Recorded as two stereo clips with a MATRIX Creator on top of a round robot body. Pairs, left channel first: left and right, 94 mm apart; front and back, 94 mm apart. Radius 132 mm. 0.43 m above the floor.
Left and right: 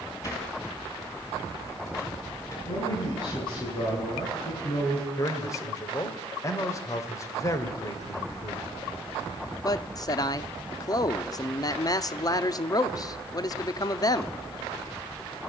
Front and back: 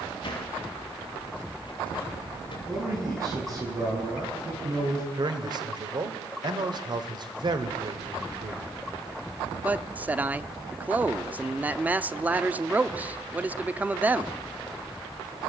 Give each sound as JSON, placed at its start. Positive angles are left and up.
{"t": 0.2, "sound": "a sliding door", "azimuth_deg": 35, "distance_m": 5.5}
{"t": 2.7, "sound": "a man speaking", "azimuth_deg": 130, "distance_m": 9.0}
{"t": 5.2, "sound": "a man speaking", "azimuth_deg": 145, "distance_m": 2.0}
{"t": 9.6, "sound": "a man speaking", "azimuth_deg": 115, "distance_m": 0.9}